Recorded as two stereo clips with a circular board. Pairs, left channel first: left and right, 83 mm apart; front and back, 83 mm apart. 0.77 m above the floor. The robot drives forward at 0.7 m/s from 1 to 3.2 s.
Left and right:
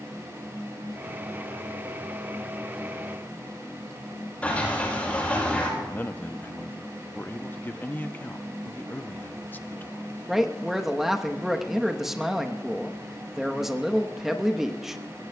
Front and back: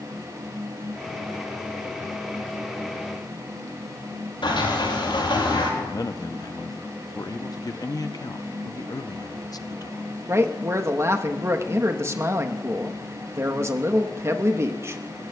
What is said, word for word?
None of them, however, were able to give any account of the early moments of the tour. Right where the Laughing Brook entered the Smiling Pool, there was a little pebbly beach.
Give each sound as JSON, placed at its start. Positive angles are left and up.
{"t": 4.4, "sound": "a sliding door", "azimuth_deg": 15, "distance_m": 7.0}
{"t": 5.9, "sound": "a man speaking", "azimuth_deg": 30, "distance_m": 0.7}
{"t": 10.3, "sound": "a man speaking", "azimuth_deg": -175, "distance_m": 0.9}